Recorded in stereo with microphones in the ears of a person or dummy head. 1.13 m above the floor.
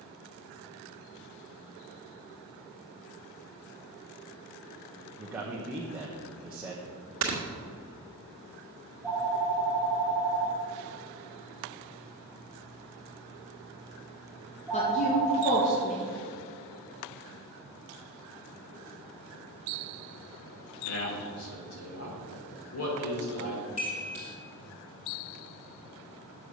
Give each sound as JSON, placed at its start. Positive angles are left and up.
{"t": 5.2, "sound": "a man speaking", "side_deg": 0, "distance_m": 0.9}
{"t": 7.2, "sound": "snoring", "side_deg": -35, "distance_m": 1.5}
{"t": 8.9, "sound": "a phone ringing", "side_deg": 15, "distance_m": 2.5}
{"t": 14.7, "sound": "a woman speaking", "side_deg": 30, "distance_m": 1.4}
{"t": 20.8, "sound": "a man speaking", "side_deg": 80, "distance_m": 3.0}
{"t": 23.8, "sound": "a chime", "side_deg": 40, "distance_m": 2.0}